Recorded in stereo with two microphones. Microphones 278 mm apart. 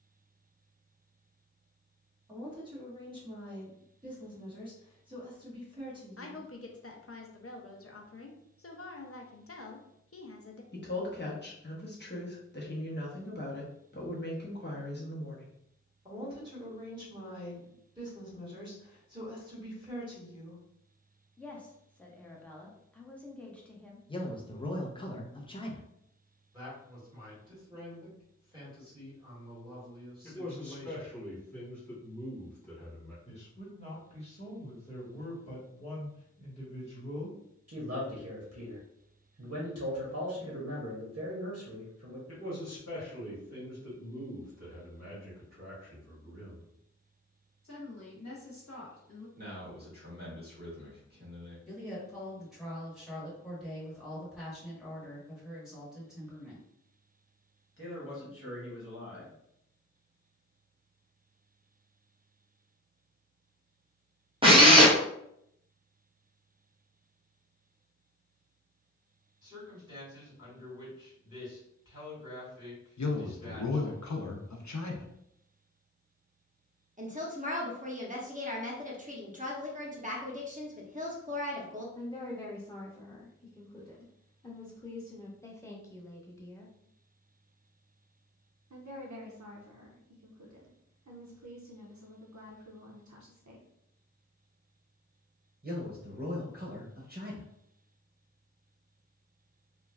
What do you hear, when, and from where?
2.3 s a woman speaking: 15° right (ahead or behind), 1.3 m
6.2 s a woman speaking: 55° left (ahead or behind), 0.5 m
10.7 s a woman speaking: 40° left (ahead or behind), 0.9 m
16.1 s a woman speaking: 20° right (ahead or behind), 1.6 m
21.4 s a woman speaking: 5° left (ahead or behind), 0.5 m
24.1 s a man speaking: 20° left (ahead or behind), 0.6 m
26.5 s a man speaking: 15° right (ahead or behind), 1.7 m
30.2 s a man speaking: 5° left (ahead or behind), 1.5 m
33.2 s a man speaking: 20° left (ahead or behind), 1.2 m
37.7 s a man speaking: 65° right (ahead or behind), 0.8 m
42.3 s a man speaking: 70° right (ahead or behind), 1.4 m
47.6 s a woman speaking: 80° left, 1.0 m
49.4 s a man speaking: 35° right (ahead or behind), 1.4 m
51.7 s a woman speaking: centre (ahead or behind), 1.4 m
57.8 s a man speaking: 50° left (ahead or behind), 1.3 m
64.4 s a drill: 20° right (ahead or behind), 0.9 m
69.4 s a man speaking: 15° right (ahead or behind), 1.9 m
73.0 s a man speaking: 85° left, 0.6 m
77.0 s a woman speaking: 30° right (ahead or behind), 0.6 m
82.0 s a woman speaking: 10° left (ahead or behind), 0.5 m
85.4 s a woman speaking: 10° left (ahead or behind), 0.6 m
88.7 s a woman speaking: 80° right, 0.5 m
95.6 s a man speaking: 35° right (ahead or behind), 0.5 m